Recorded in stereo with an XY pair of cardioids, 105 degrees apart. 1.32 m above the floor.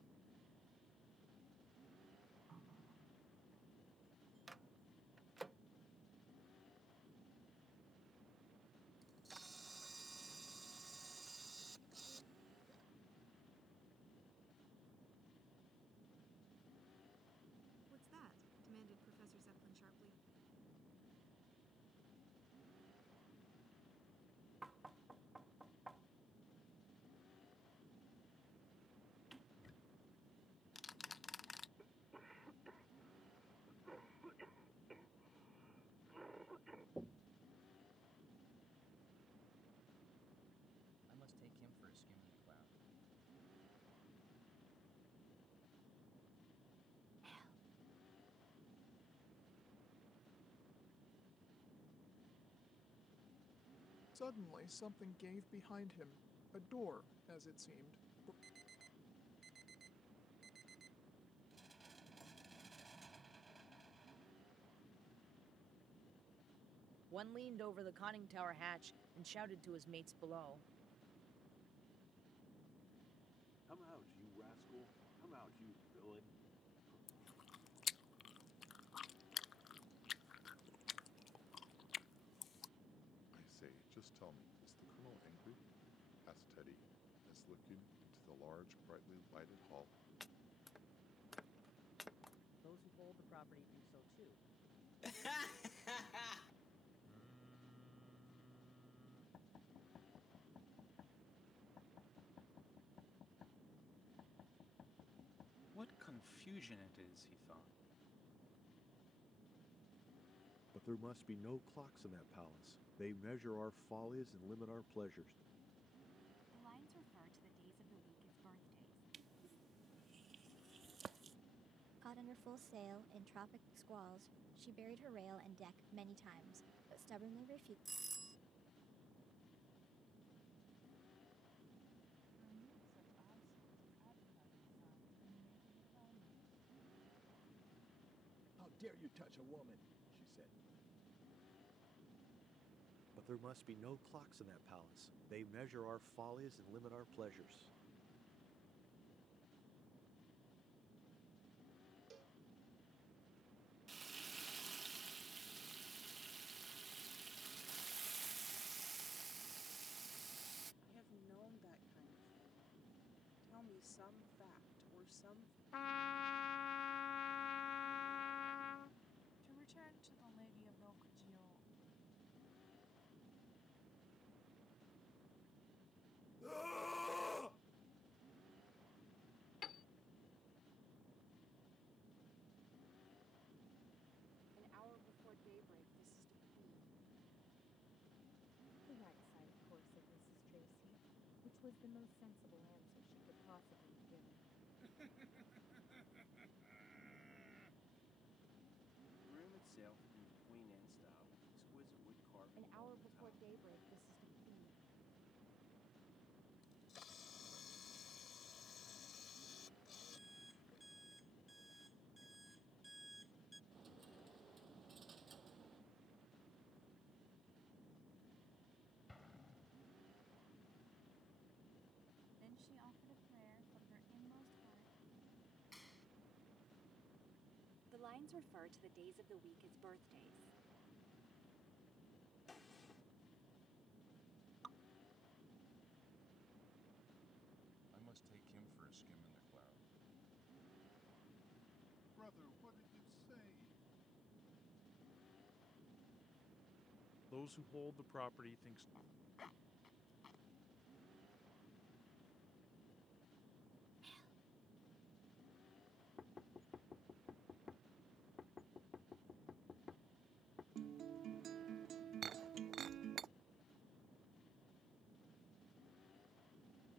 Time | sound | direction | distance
2.5 | a running tap | 40° right | ?
4.5 | a microwave | 20° right | ?
9.0 | a camera shutter | 20° right | ?
17.9 | a woman speaking | 45° right | ?
24.6 | knocking | 15° right | ?
29.6 | ticking | 30° left | ?
31.8 | a cough | 15° right | ?
37.0 | knocking | 5° right | ?
41.1 | a man speaking | 60° right | ?
47.2 | whispering | 25° right | ?
54.1 | a woman speaking | 35° left | ?
58.4 | an alarm | 40° right | ?
61.5 | dishes clattering | 25° right | ?
67.1 | a woman speaking | 65° right | ?
73.7 | a man speaking | 10° left | ?
77.1 | chewing | 50° left | ?
83.3 | a man speaking | 70° left | ?
90.2 | chopping | 20° left | ?
92.6 | a man speaking | 70° left | ?
95.0 | laughter | 30° left | ?
97.0 | singing | straight ahead | ?
99.3 | knocking | 55° left | ?
105.7 | a man speaking | 20° left | ?
110.7 | a man speaking | 15° left | ?
116.5 | a woman speaking | 35° right | ?
119.1 | crushing | 45° right | ?
122.0 | a woman speaking | 60° right | ?
127.8 | a doorbell | 15° right | ?
132.4 | a woman speaking | 35° right | ?
138.6 | a man speaking | 10° right | ?
143.2 | a man speaking | 55° right | ?
152.1 | a cowbell | 50° right | ?
153.9 | frying | 30° right | ?
160.8 | a woman speaking | 50° left | ?
165.7 | a trumpet | 60° left | ?
169.4 | a woman speaking | 30° left | ?
176.4 | a scream | 15° left | ?
179.6 | a piano | 50° left | ?
184.6 | a woman speaking | 70° right | ?
188.9 | a woman speaking | 55° left | ?
194.8 | laughter | 25° right | ?
199.2 | a man speaking | 50° left | ?
202.6 | a woman speaking | 70° right | ?
206.6 | a camera shutter | 55° left | ?
210.1 | an alarm clock | 5° right | ?
213.7 | a dropped coin | 40° right | ?
219.1 | an explosion | 15° left | ?
222.4 | a woman speaking | 65° right | ?
225.7 | a clap | 10° left | ?
227.9 | a woman speaking | 65° right | ?
232.5 | a gunshot | 25° left | ?
234.6 | dripping | 35° right | ?
237.9 | a man speaking | 35° right | ?
242.2 | a man speaking | 25° left | ?
247.3 | a man speaking | 25° left | ?
248.9 | a zipper | 45° left | ?
254.0 | whispering | 25° right | ?
256.2 | knocking | 35° left | ?
260.8 | a guitar | 60° right | ?
262.2 | breaking glass | 50° right | ?